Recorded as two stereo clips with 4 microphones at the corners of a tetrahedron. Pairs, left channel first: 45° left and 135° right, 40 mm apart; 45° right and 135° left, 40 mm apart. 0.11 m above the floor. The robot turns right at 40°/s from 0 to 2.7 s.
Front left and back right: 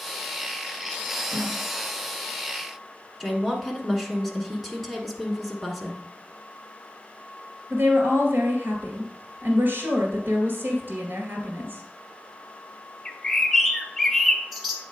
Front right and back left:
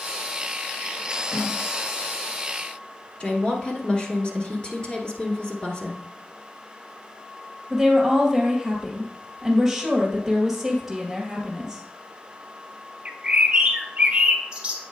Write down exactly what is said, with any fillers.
Drain one can of mushrooms and heat two tablespoonfuls of butter. They were all very happy, and were sure that there was safety in their happiness.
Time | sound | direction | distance
1.3 | a gasp | 170° right | 2 m
3.2 | a woman speaking | 40° right | 1.2 m
7.7 | a woman speaking | 135° right | 2 m
13.1 | a bird | 130° left | 1.2 m